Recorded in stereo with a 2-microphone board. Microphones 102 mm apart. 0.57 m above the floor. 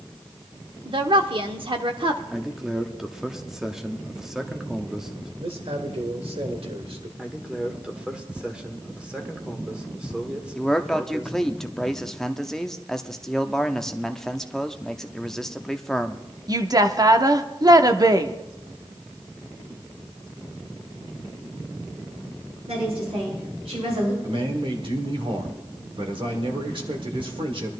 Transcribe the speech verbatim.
The ruffians had recovered. I declare the first session of the Second Congress of Miss Abigail Sanitary Store. I declare the first session of the Second Congress of Soviets. You worked out Euclid to brace his fantasies, as the steel bar in a cement fence post makes it irresistibly firm. You deaf adder, let her be. That is to say, she resolutely. A man may do me harm, but as I never expected his friendship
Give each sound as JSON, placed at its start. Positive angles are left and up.
{"t": 0.8, "sound": "a woman speaking", "side_deg": -55, "distance_m": 1.1}
{"t": 2.3, "sound": "a man speaking", "side_deg": -5, "distance_m": 1.0}
{"t": 5.4, "sound": "a man speaking", "side_deg": -70, "distance_m": 1.8}
{"t": 7.2, "sound": "a man speaking", "side_deg": -10, "distance_m": 1.5}
{"t": 10.6, "sound": "a man speaking", "side_deg": 5, "distance_m": 0.7}
{"t": 16.5, "sound": "a woman speaking", "side_deg": -40, "distance_m": 0.8}
{"t": 22.7, "sound": "a woman speaking", "side_deg": -75, "distance_m": 8.0}
{"t": 24.2, "sound": "a man speaking", "side_deg": -60, "distance_m": 1.9}